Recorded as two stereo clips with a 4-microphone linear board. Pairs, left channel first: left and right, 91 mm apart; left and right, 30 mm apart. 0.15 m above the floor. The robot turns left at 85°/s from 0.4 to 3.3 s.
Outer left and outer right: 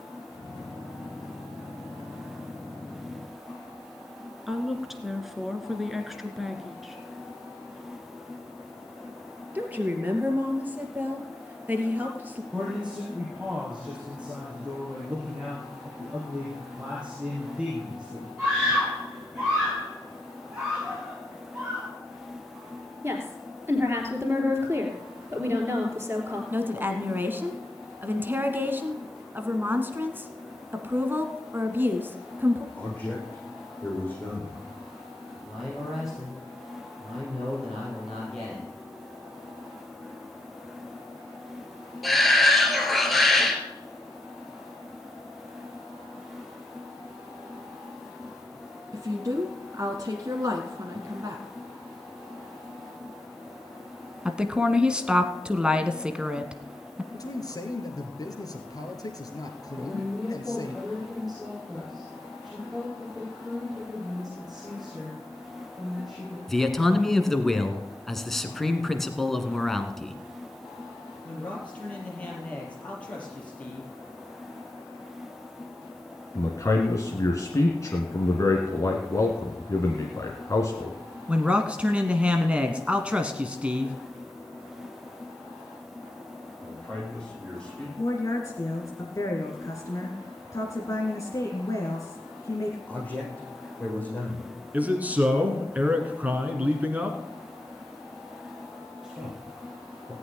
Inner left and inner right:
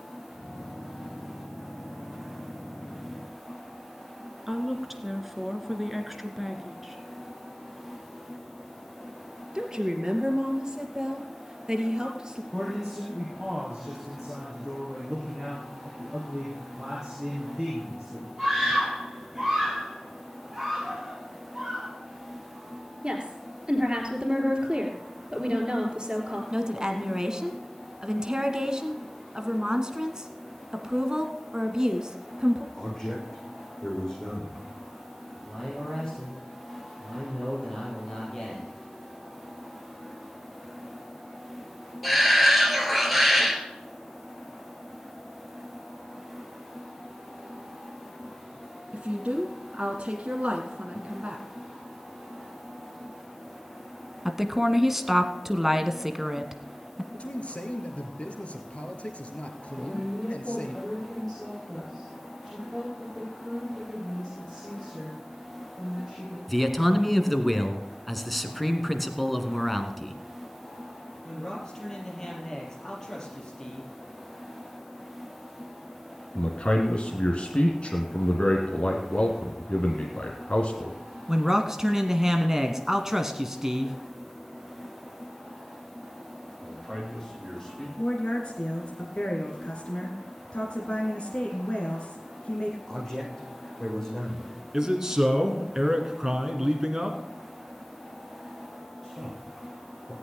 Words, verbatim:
I looked, therefore, for the extra baggage. Don't you remember, Mama, said Belle, that he helped us to... For an instant we paused just inside the doorway, looking out at the ugly, glassed-in things. Yes, and perhaps with the murderer clear, but we don't know if the so-called notes of admiration, of interrogation, of remonstrance, approval, or abuse. Object, there was none. Why arrested? I know that I will not get it. If you do, I'll take your life when I come back. At the corner he stopped to light a cigarette. Between saying that the business of politics is not clean and saying the autonomy of the will as the supreme principle of morality. When rocks turn into ham and eggs, I'll trust you, Steve. From the kindness of your speech and from the very polite welcome given me by your household. When rocks turn into ham and eggs, I'll trust you, Steve. From the kindness of your speech. Lord Yardsdale, a very old customer, talks of buying an estate in Wales. He makes object. There was none. Is it so? Eric cried, leaping up.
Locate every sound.
4.5 s a woman speaking: centre (ahead or behind), 1.9 m
9.6 s a woman speaking: 20° right (ahead or behind), 2.5 m
12.5 s a man speaking: 15° right (ahead or behind), 4 m
18.4 s a scream: 10° right (ahead or behind), 9.5 m
23.0 s a woman speaking: 25° right (ahead or behind), 3.5 m
26.5 s a woman speaking: 20° right (ahead or behind), 1.6 m
32.7 s a man speaking: 10° left (ahead or behind), 7 m
35.4 s a man speaking: centre (ahead or behind), 5.5 m
42.0 s a shout: centre (ahead or behind), 3 m
48.9 s a woman speaking: 40° right (ahead or behind), 1.4 m
54.2 s a woman speaking: 10° right (ahead or behind), 1.1 m
57.1 s a man speaking: 45° left (ahead or behind), 2.5 m
59.8 s a woman speaking: centre (ahead or behind), 6 m
66.5 s a man speaking: 5° left (ahead or behind), 1.4 m
71.2 s a man speaking: 15° left (ahead or behind), 4 m
76.3 s a man speaking: 40° left (ahead or behind), 2 m
81.3 s a man speaking: 15° right (ahead or behind), 1.1 m
86.6 s a man speaking: 10° left (ahead or behind), 7 m
88.0 s a woman speaking: 40° left (ahead or behind), 1.9 m
92.9 s a man speaking: 15° left (ahead or behind), 6.5 m
94.7 s a man speaking: 15° right (ahead or behind), 2.0 m
99.0 s a man speaking: 5° right (ahead or behind), 4 m